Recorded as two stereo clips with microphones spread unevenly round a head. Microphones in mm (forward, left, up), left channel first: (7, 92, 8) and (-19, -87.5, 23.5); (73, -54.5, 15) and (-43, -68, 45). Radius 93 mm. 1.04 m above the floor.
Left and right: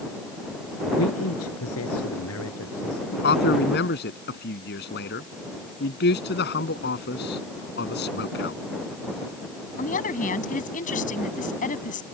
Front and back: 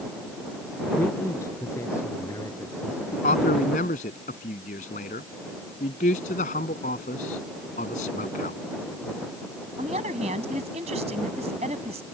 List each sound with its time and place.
1.0 s a man speaking: 80° left
3.1 s a man speaking: 45° left
9.8 s a woman speaking: 130° left